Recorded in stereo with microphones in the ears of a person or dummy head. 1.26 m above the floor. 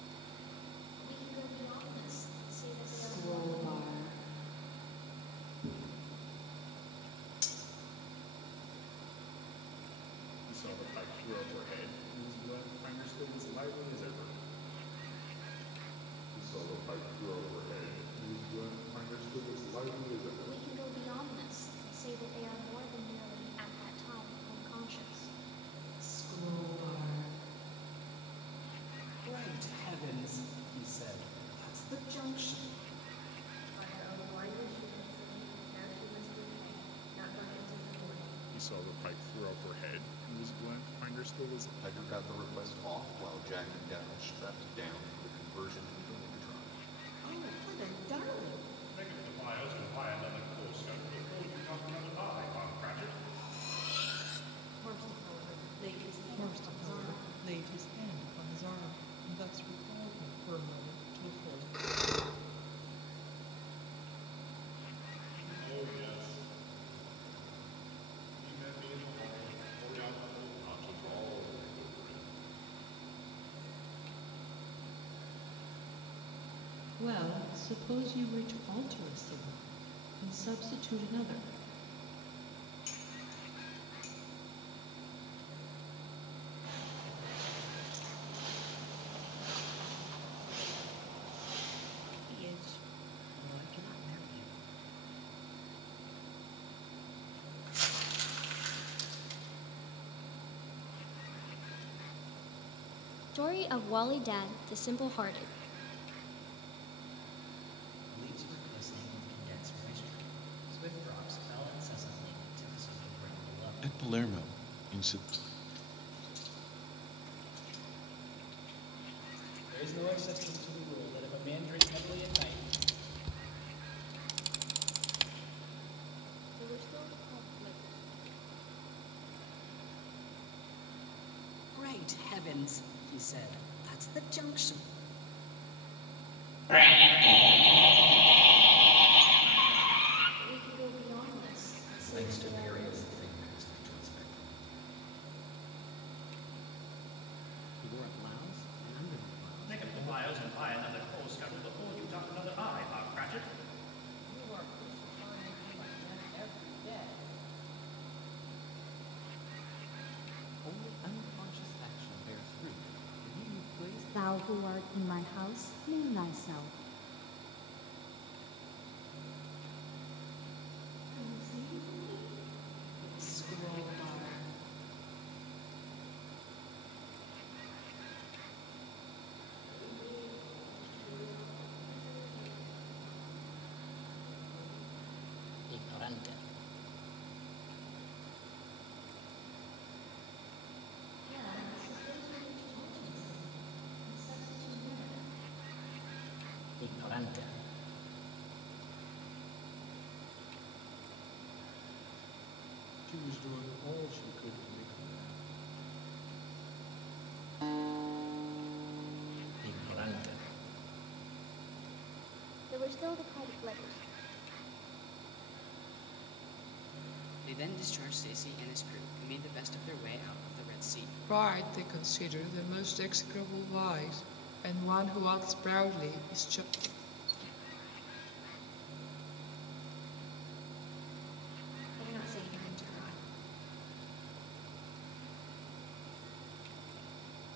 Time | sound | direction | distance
1.0 | a woman speaking | 70° left (ahead or behind) | 6.5 m
2.8 | a woman speaking | 40° left (ahead or behind) | 2.0 m
5.6 | a thud | 70° right (ahead or behind) | 3 m
7.4 | cutlery clinking | 75° left (ahead or behind) | 2.5 m
10.5 | a man speaking | 45° left (ahead or behind) | 2 m
16.3 | a man speaking | 20° left (ahead or behind) | 3 m
20.4 | a woman speaking | centre (ahead or behind) | 2.5 m
26.0 | a woman speaking | 50° right (ahead or behind) | 4 m
29.2 | a man speaking | 35° left (ahead or behind) | 4 m
33.8 | a woman speaking | 55° right (ahead or behind) | 6.5 m
38.5 | a man speaking | 50° left (ahead or behind) | 0.5 m
41.8 | a man speaking | 10° left (ahead or behind) | 2.5 m
47.2 | a woman speaking | 40° right (ahead or behind) | 2 m
48.9 | a man speaking | 40° left (ahead or behind) | 9.5 m
53.2 | cutlery clinking | 80° left | 1.8 m
54.8 | a woman speaking | 15° right (ahead or behind) | 6 m
56.4 | a woman speaking | 55° right (ahead or behind) | 1.0 m
61.7 | breathing | centre (ahead or behind) | 0.6 m
65.3 | a man speaking | 50° right (ahead or behind) | 6.5 m
70.6 | a man speaking | 50° right (ahead or behind) | 3.5 m
77.0 | a woman speaking | 70° right (ahead or behind) | 1.3 m
82.9 | cutlery clinking | 80° left | 7 m
86.6 | footsteps | 45° right (ahead or behind) | 4.5 m
92.3 | a man speaking | 70° right (ahead or behind) | 1.2 m
97.7 | crumpling | 60° right (ahead or behind) | 4.5 m
103.3 | a woman speaking | 25° left (ahead or behind) | 0.6 m
108.1 | a man speaking | 50° right (ahead or behind) | 5.5 m
113.8 | a man speaking | 5° left (ahead or behind) | 0.5 m
115.3 | chewing | 45° left (ahead or behind) | 2 m
119.7 | a man speaking | 70° left (ahead or behind) | 4 m
121.8 | a camera shutter | 30° right (ahead or behind) | 0.8 m
126.6 | a woman speaking | 30° right (ahead or behind) | 0.7 m
131.8 | a man speaking | 60° left (ahead or behind) | 1.6 m
136.7 | a scream | 30° left (ahead or behind) | 2.5 m
140.4 | a woman speaking | 30° right (ahead or behind) | 6.5 m
141.9 | a man speaking | 50° left (ahead or behind) | 8 m
147.8 | a man speaking | 70° left (ahead or behind) | 0.8 m
149.7 | a man speaking | 60° left (ahead or behind) | 6.5 m
154.2 | a man speaking | 25° left (ahead or behind) | 5 m
160.6 | a man speaking | 25° left (ahead or behind) | 1.1 m
164.1 | a woman speaking | 65° left (ahead or behind) | 0.7 m
171.1 | a woman speaking | 30° right (ahead or behind) | 7 m
173.2 | a woman speaking | 50° left (ahead or behind) | 3.5 m
179.7 | a woman speaking | 70° left (ahead or behind) | 4.5 m
185.7 | a man speaking | 30° left (ahead or behind) | 1.0 m
191.3 | a woman speaking | 35° right (ahead or behind) | 6 m
196.8 | a man speaking | 60° left (ahead or behind) | 1.4 m
203.1 | a man speaking | 85° left | 1.8 m
207.6 | a guitar | 30° right (ahead or behind) | 1.1 m
209.6 | a man speaking | 80° right | 1.8 m
212.7 | a woman speaking | 15° right (ahead or behind) | 0.6 m
217.5 | a man speaking | 50° left (ahead or behind) | 1.4 m
221.3 | a woman speaking | 60° left (ahead or behind) | 0.9 m
226.7 | keys jangling | 35° right (ahead or behind) | 0.8 m
232.0 | a woman speaking | 50° left (ahead or behind) | 4 m